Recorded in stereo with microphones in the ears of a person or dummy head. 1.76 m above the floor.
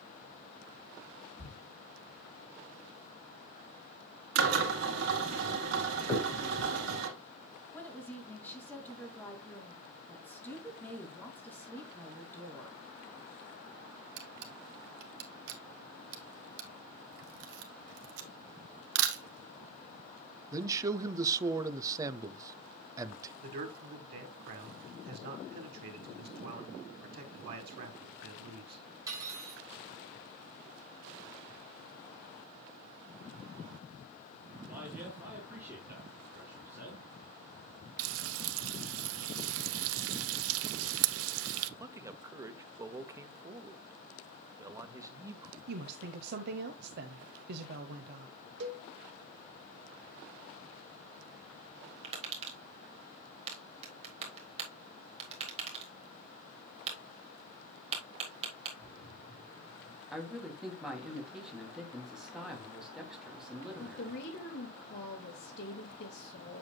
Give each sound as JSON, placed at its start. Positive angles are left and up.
{"t": 1.4, "sound": "a thud", "side_deg": 55, "distance_m": 1.9}
{"t": 4.3, "sound": "a drill", "side_deg": -75, "distance_m": 2.5}
{"t": 6.1, "sound": "a finger snap", "side_deg": 15, "distance_m": 6.0}
{"t": 7.7, "sound": "a woman speaking", "side_deg": 10, "distance_m": 2.5}
{"t": 14.2, "sound": "a camera shutter", "side_deg": -75, "distance_m": 1.4}
{"t": 20.5, "sound": "a man speaking", "side_deg": -20, "distance_m": 0.6}
{"t": 23.4, "sound": "a man speaking", "side_deg": -45, "distance_m": 1.5}
{"t": 29.1, "sound": "cutlery clinking", "side_deg": -25, "distance_m": 3.5}
{"t": 34.7, "sound": "a man speaking", "side_deg": -15, "distance_m": 3.5}
{"t": 38.0, "sound": "frying", "side_deg": -75, "distance_m": 0.6}
{"t": 41.8, "sound": "a man speaking", "side_deg": -15, "distance_m": 0.7}
{"t": 45.7, "sound": "a woman speaking", "side_deg": -60, "distance_m": 0.8}
{"t": 48.6, "sound": "a cowbell", "side_deg": -55, "distance_m": 0.7}
{"t": 52.0, "sound": "tapping", "side_deg": -40, "distance_m": 3.0}
{"t": 58.8, "sound": "a splash", "side_deg": 30, "distance_m": 7.0}
{"t": 60.1, "sound": "a man speaking", "side_deg": -5, "distance_m": 2.5}
{"t": 63.8, "sound": "a woman speaking", "side_deg": 60, "distance_m": 4.0}